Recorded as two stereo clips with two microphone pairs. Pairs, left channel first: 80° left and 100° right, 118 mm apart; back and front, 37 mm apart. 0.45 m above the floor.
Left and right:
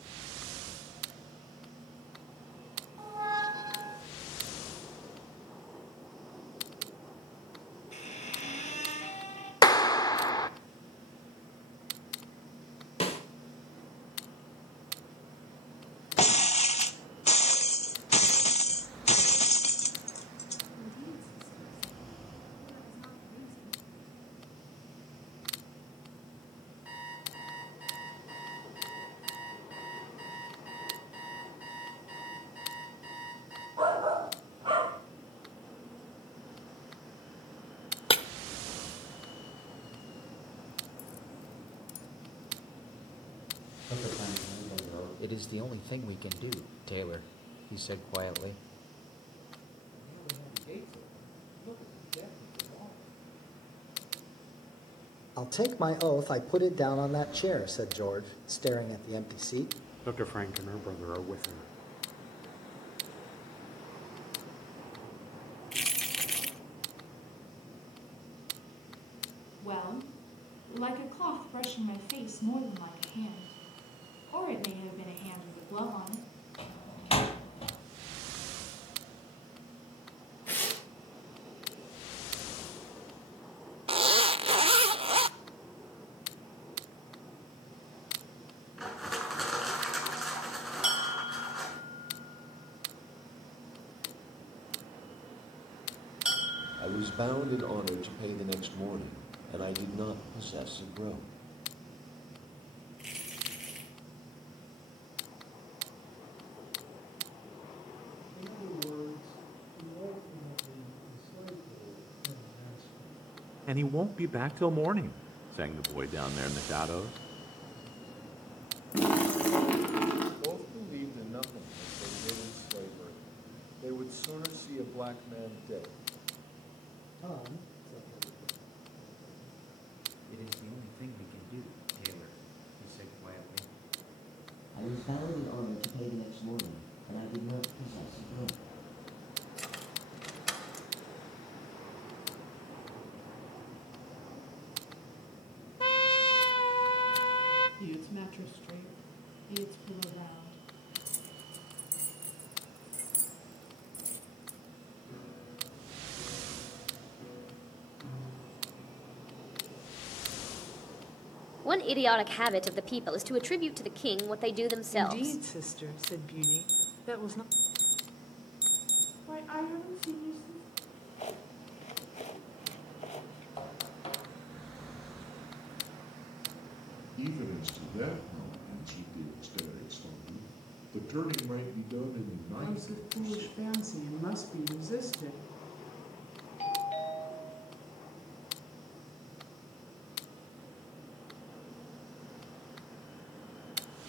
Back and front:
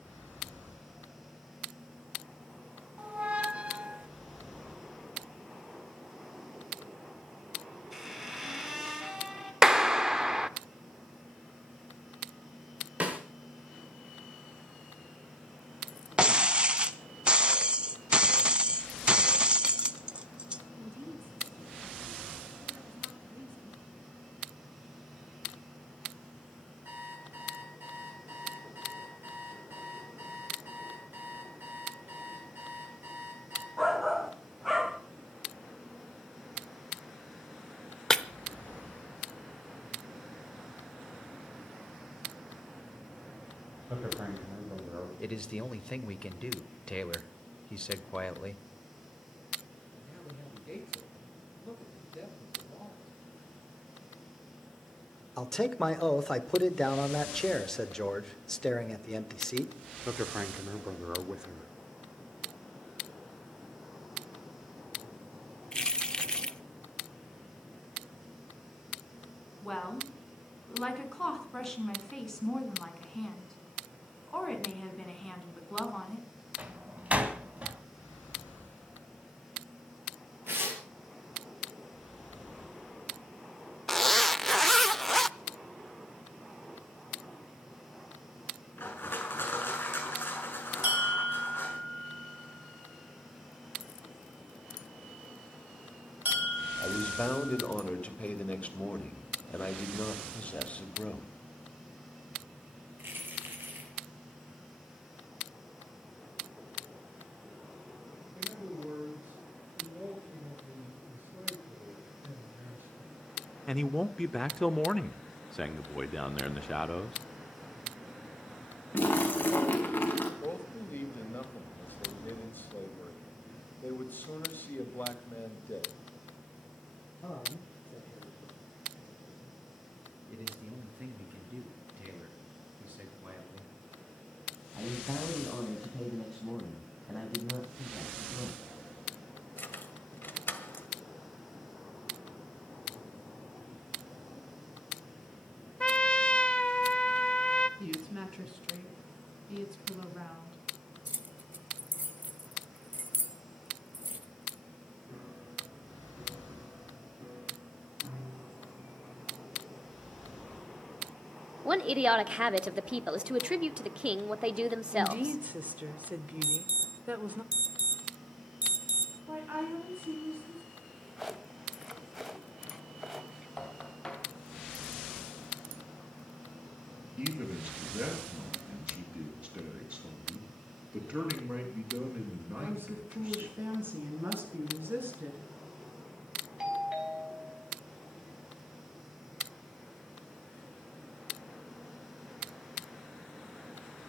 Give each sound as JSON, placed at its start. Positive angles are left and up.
{"t": 3.0, "sound": "a squeak", "azimuth_deg": -50, "distance_m": 0.9}
{"t": 7.9, "sound": "a squeak", "azimuth_deg": 80, "distance_m": 3.5}
{"t": 9.6, "sound": "a clap", "azimuth_deg": 60, "distance_m": 0.7}
{"t": 13.0, "sound": "a snare drum", "azimuth_deg": 45, "distance_m": 3.5}
{"t": 16.2, "sound": "breaking glass", "azimuth_deg": 60, "distance_m": 0.8}
{"t": 20.8, "sound": "a woman speaking", "azimuth_deg": 10, "distance_m": 5.5}
{"t": 26.9, "sound": "an alarm clock", "azimuth_deg": -25, "distance_m": 7.0}
{"t": 33.8, "sound": "a shout", "azimuth_deg": -85, "distance_m": 1.9}
{"t": 38.1, "sound": "breaking glass", "azimuth_deg": 105, "distance_m": 0.9}
{"t": 43.9, "sound": "a man speaking", "azimuth_deg": 35, "distance_m": 3.0}
{"t": 45.2, "sound": "a man speaking", "azimuth_deg": 115, "distance_m": 1.5}
{"t": 50.0, "sound": "a man speaking", "azimuth_deg": 95, "distance_m": 9.0}
{"t": 55.4, "sound": "a man speaking", "azimuth_deg": 110, "distance_m": 1.5}
{"t": 60.0, "sound": "a man speaking", "azimuth_deg": 30, "distance_m": 1.4}
{"t": 65.7, "sound": "keys jangling", "azimuth_deg": 160, "distance_m": 0.7}
{"t": 69.6, "sound": "a woman speaking", "azimuth_deg": 100, "distance_m": 5.0}
{"t": 76.6, "sound": "a door slam", "azimuth_deg": 45, "distance_m": 2.0}
{"t": 80.5, "sound": "tearing paper", "azimuth_deg": 5, "distance_m": 4.5}
{"t": 83.9, "sound": "a zipper", "azimuth_deg": -100, "distance_m": 0.5}
{"t": 88.8, "sound": "crushing", "azimuth_deg": 165, "distance_m": 5.5}
{"t": 90.8, "sound": "a bell", "azimuth_deg": -20, "distance_m": 4.0}
{"t": 96.8, "sound": "a man speaking", "azimuth_deg": -135, "distance_m": 2.5}
{"t": 103.0, "sound": "keys jangling", "azimuth_deg": -15, "distance_m": 6.5}
{"t": 108.3, "sound": "a man speaking", "azimuth_deg": 25, "distance_m": 9.0}
{"t": 113.7, "sound": "a man speaking", "azimuth_deg": -120, "distance_m": 0.7}
{"t": 118.9, "sound": "a splash", "azimuth_deg": 155, "distance_m": 4.5}
{"t": 120.4, "sound": "a man speaking", "azimuth_deg": -170, "distance_m": 3.0}
{"t": 127.2, "sound": "a man speaking", "azimuth_deg": 130, "distance_m": 10.0}
{"t": 130.3, "sound": "a man speaking", "azimuth_deg": -35, "distance_m": 6.0}
{"t": 134.7, "sound": "a man speaking", "azimuth_deg": 95, "distance_m": 3.5}
{"t": 139.6, "sound": "keys jangling", "azimuth_deg": 170, "distance_m": 1.8}
{"t": 145.8, "sound": "a trumpet", "azimuth_deg": 120, "distance_m": 1.0}
{"t": 147.8, "sound": "a woman speaking", "azimuth_deg": 70, "distance_m": 4.5}
{"t": 151.1, "sound": "keys jangling", "azimuth_deg": -35, "distance_m": 1.3}
{"t": 155.1, "sound": "a piano", "azimuth_deg": 10, "distance_m": 7.0}
{"t": 161.7, "sound": "a woman speaking", "azimuth_deg": -5, "distance_m": 0.8}
{"t": 164.9, "sound": "a woman speaking", "azimuth_deg": 0, "distance_m": 1.4}
{"t": 166.4, "sound": "an alarm", "azimuth_deg": -25, "distance_m": 2.5}
{"t": 169.3, "sound": "a woman speaking", "azimuth_deg": 0, "distance_m": 7.0}
{"t": 170.8, "sound": "a drawer", "azimuth_deg": 80, "distance_m": 1.6}
{"t": 173.6, "sound": "knocking", "azimuth_deg": 110, "distance_m": 3.5}
{"t": 177.2, "sound": "a man speaking", "azimuth_deg": -50, "distance_m": 7.0}
{"t": 182.5, "sound": "a woman speaking", "azimuth_deg": 15, "distance_m": 6.0}
{"t": 186.6, "sound": "a doorbell", "azimuth_deg": 65, "distance_m": 5.0}